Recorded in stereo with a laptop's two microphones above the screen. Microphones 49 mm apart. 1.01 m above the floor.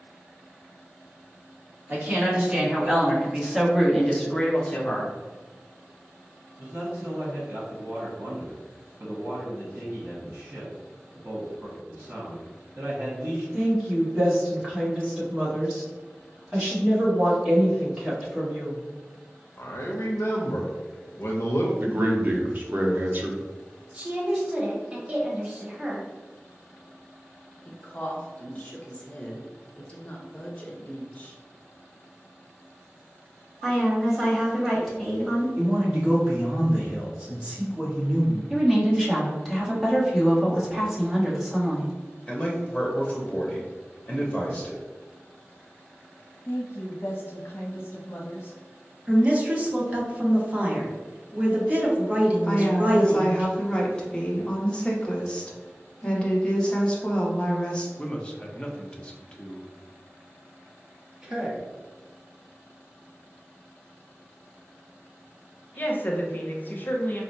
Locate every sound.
1.9 s a woman speaking: 40° right (ahead or behind), 1.6 m; by 5.1 s 35° left (ahead or behind), 1.0 m
6.6 s a man speaking: 60° right (ahead or behind), 1.5 m
13.5 s a woman speaking: 25° right (ahead or behind), 1.5 m
19.6 s a man speaking: 65° left (ahead or behind), 0.6 m
21.8 s a man speaking: 40° right (ahead or behind), 0.5 m
23.9 s a woman speaking: 25° right (ahead or behind), 0.8 m
27.6 s a woman speaking: 25° left (ahead or behind), 1.0 m
33.6 s a woman speaking: 5° right (ahead or behind), 1.6 m
35.6 s a man speaking: 25° right (ahead or behind), 1.6 m
38.5 s a woman speaking: 5° right (ahead or behind), 1.0 m
42.3 s a man speaking: 15° left (ahead or behind), 0.6 m
46.5 s a woman speaking: 50° left (ahead or behind), 1.2 m
49.1 s a woman speaking: 30° right (ahead or behind), 1.0 m
52.5 s a woman speaking: 20° left (ahead or behind), 0.8 m
58.0 s a man speaking: 20° left (ahead or behind), 0.6 m
61.2 s a man speaking: 20° right (ahead or behind), 1.0 m
65.8 s a woman speaking: 40° left (ahead or behind), 0.5 m